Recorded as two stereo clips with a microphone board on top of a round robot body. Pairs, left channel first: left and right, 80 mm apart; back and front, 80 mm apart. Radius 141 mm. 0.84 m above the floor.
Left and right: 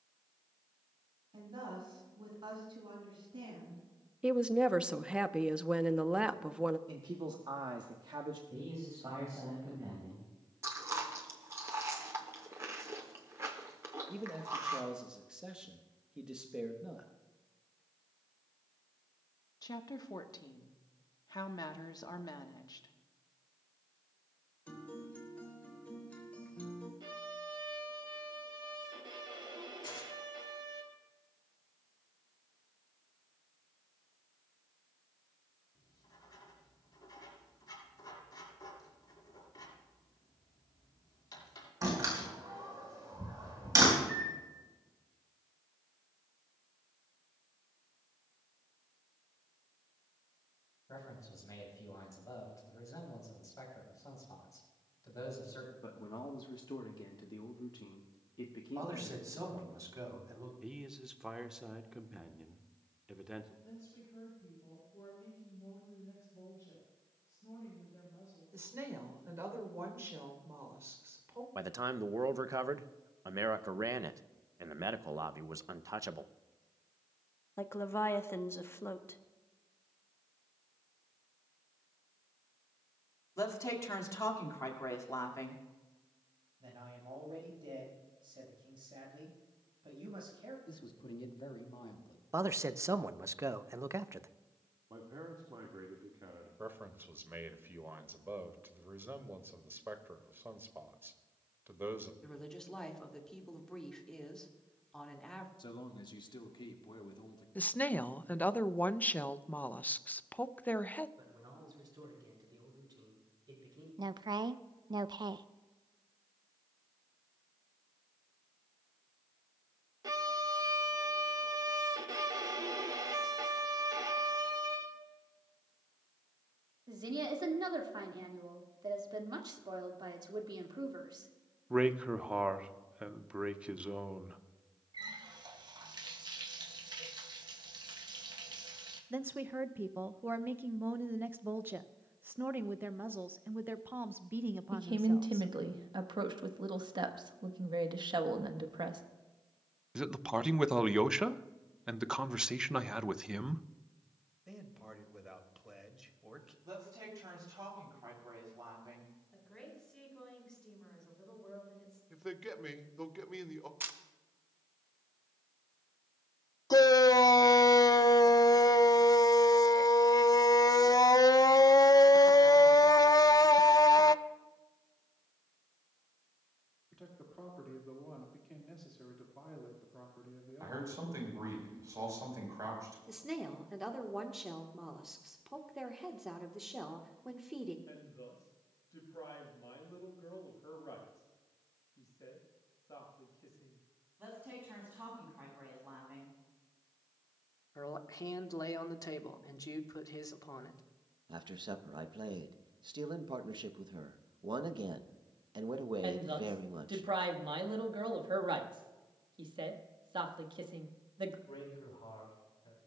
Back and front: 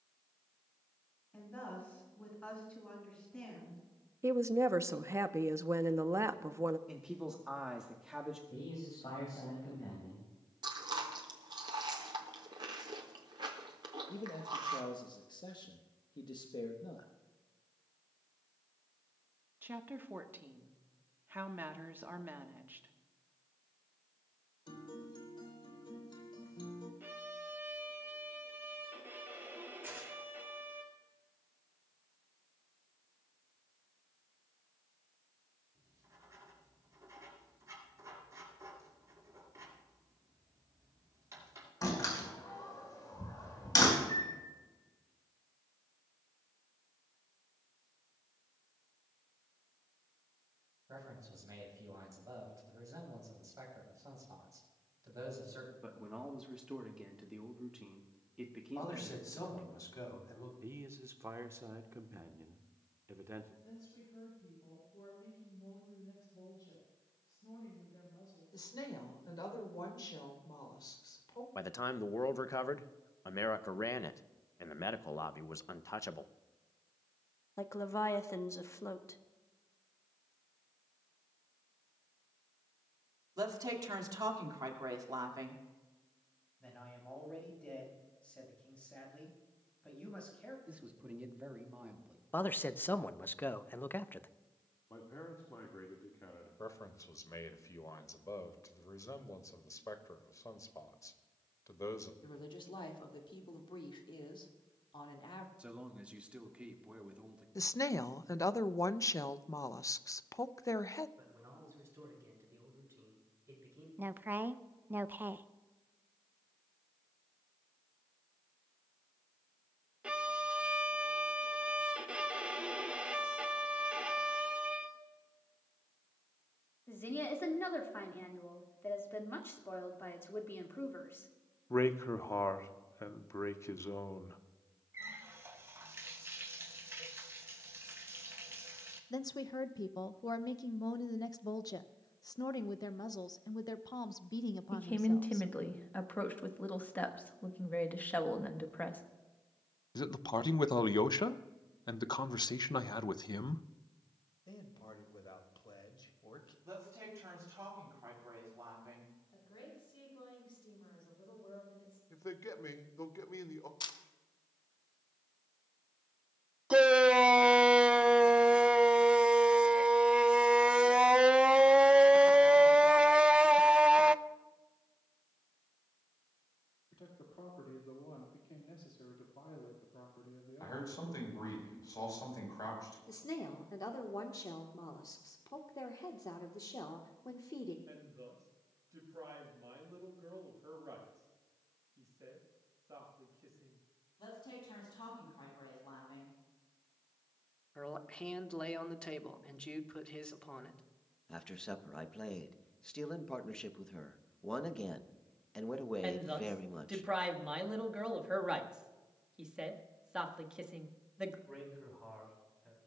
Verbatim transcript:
He was never so happy as when in the lap of one of In people's eyes, the cabbage Even after Charles's accession, he despaired not. Chapter fourteen. How Matters Are Managed. But when all was restored again to the old routine, it became Father said evident someone must go and look. Be as his fireside companion, evidently. The snail and other one-shelled mollusks poke. By the time the world recovered, America ran it, and the medical lobby was untouchable. Like leviathans afloat. Let's take turns talking, cried Grace, laughing. Then I am already dead, said the king sadly. But you must care. This was putting it very mildly. Father said someone must go and look after them. My parents migrated to Canada. Reference was made a few lines above to the resemblance of the spectrum of sunspots to those of the religious life of the people of Brief is, on an average, so long as you still keep wherewithal to. The snail and other one-shelled mollusks poke their head. But when all was restored again to the old routine, it became no prey, no pay. Zinnia is another fine annual that has been much spoiled by its would-be improvers. Break her heart and break his own. Thence we heard people who are making moan in the next volta, snorting with their muzzles and with their palms beating upon themselves. He came in timidly, approached with little steps, looking very disheveled and depressed. Is it the parting with Alyosha? And the conversation I had with him? They had parted without pledge or... Let's take turns talking, cried Grace, laughing. A great seagoing steamer is a little world in its... If they get me, they'll get me in the... Protect the property of the one, it became necessary to violate the property of the other. I heard something breathing, saw something crouched. The snail and other one-shelled mollusks poke their heads out of the shell when feeding. And thus deprive my little girl of her rights, he said, softly kissing. Let's take turns talking, cried Grace, laughing. Her hand lay on the table, and Jude put his upon it. After supper I played, still in partnership with her, won again, and went away and thus very much. Deprive my little girl of her rights, he said, softly kissing the... Break her heart.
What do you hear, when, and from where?
1.3 s a woman speaking: 115° right, 7 m; by 3.9 s 100° right, 7 m
4.2 s a woman speaking: 20° right, 0.8 m
6.9 s a man speaking: 80° right, 1.2 m
8.5 s a man speaking: 140° right, 5 m
10.6 s chewing: 30° right, 0.6 m
14.1 s a man speaking: 170° right, 1.0 m
19.6 s a woman speaking: 60° left, 1.2 m
24.7 s a guitar: 160° left, 3 m
27.0 s a violin: 65° right, 2 m
29.8 s tearing paper: 65° left, 3 m
35.8 s writing: 55° left, 5.5 m
41.8 s a door slam: 135° right, 4.5 m
44.0 s a microwave: 170° right, 7 m
50.9 s a man speaking: 45° left, 4 m
55.8 s a man speaking: 80° left, 1.2 m
58.8 s a man speaking: 135° right, 3.5 m
60.6 s a man speaking: 15° right, 1.1 m
63.6 s a woman speaking: 145° left, 4 m
68.5 s a woman speaking: 145° right, 3 m
71.5 s a man speaking: 135° right, 0.6 m
77.6 s a woman speaking: 140° left, 1.0 m
83.4 s a woman speaking: 40° left, 2 m
86.6 s a man speaking: 105° right, 5.5 m
90.7 s a man speaking: 70° left, 1.8 m
92.3 s a man speaking: 125° right, 0.7 m
94.9 s a man speaking: 125° right, 1.7 m
96.6 s a man speaking: 145° right, 1.6 m
102.2 s a woman speaking: 175° left, 2.0 m
105.6 s a man speaking: 75° left, 1.8 m
107.5 s a woman speaking: 155° left, 0.6 m
111.2 s a man speaking: 55° right, 6 m
114.0 s a woman speaking: 65° right, 0.6 m
120.0 s a violin: 75° right, 1.3 m
126.9 s a woman speaking: 120° right, 1.9 m
131.7 s a man speaking: 155° right, 1.0 m
134.9 s a running tap: 60° right, 1.2 m
139.1 s a woman speaking: 150° right, 0.5 m
144.7 s a woman speaking: 110° right, 1.2 m
149.9 s a man speaking: 170° right, 0.6 m
154.5 s a man speaking: 175° right, 1.9 m
156.7 s a woman speaking: 50° right, 3 m
159.3 s a woman speaking: 170° left, 4.5 m
162.1 s a man speaking: 175° right, 1.2 m
163.8 s a camera shutter: 155° right, 0.8 m
166.7 s a shout: 75° left, 0.6 m
176.9 s a man speaking: 175° left, 1.9 m
180.6 s a man speaking: 140° right, 4.5 m
183.1 s a woman speaking: 175° right, 1.2 m
187.9 s a woman speaking: 45° left, 5 m
194.2 s a woman speaking: 155° right, 6.5 m
197.8 s a man speaking: 105° left, 1.2 m
201.3 s a man speaking: 100° right, 0.9 m
206.0 s a woman speaking: 80° right, 1.5 m
211.5 s a man speaking: 90° left, 6.5 m